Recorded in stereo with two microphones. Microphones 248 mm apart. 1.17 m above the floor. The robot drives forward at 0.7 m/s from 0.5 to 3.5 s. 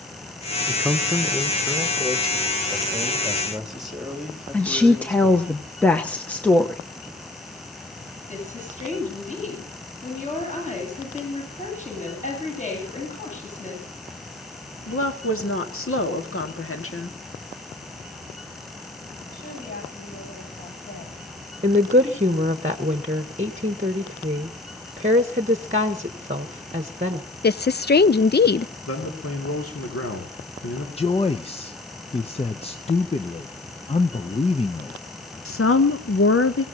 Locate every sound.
0.7 s a man speaking: 5° right (ahead or behind), 0.9 m; by 5.5 s centre (ahead or behind), 3 m
4.5 s a woman speaking: 5° left (ahead or behind), 1.0 m
8.3 s a woman speaking: 30° left (ahead or behind), 9.5 m
14.9 s a woman speaking: 65° left (ahead or behind), 2 m
19.3 s a woman speaking: 40° left (ahead or behind), 8 m
21.6 s a woman speaking: 30° right (ahead or behind), 1.2 m
27.4 s a woman speaking: 45° left (ahead or behind), 0.5 m
28.9 s a man speaking: 75° left (ahead or behind), 2.5 m
31.0 s a man speaking: 25° left (ahead or behind), 0.7 m
35.5 s a woman speaking: 70° left (ahead or behind), 0.8 m